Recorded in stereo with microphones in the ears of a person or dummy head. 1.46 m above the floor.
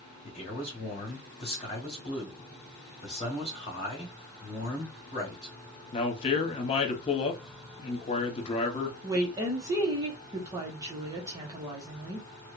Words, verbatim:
The air was warm, the sky was blue. The sun was high, warm, bright. "Now where am I to pull up?" inquired the driver. "Wait and see," replied Julia tantalizingly.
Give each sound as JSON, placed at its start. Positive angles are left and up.
{"t": 0.2, "sound": "a man speaking", "side_deg": 30, "distance_m": 1.5}
{"t": 5.9, "sound": "a man speaking", "side_deg": 35, "distance_m": 0.8}
{"t": 9.0, "sound": "a woman speaking", "side_deg": -20, "distance_m": 0.6}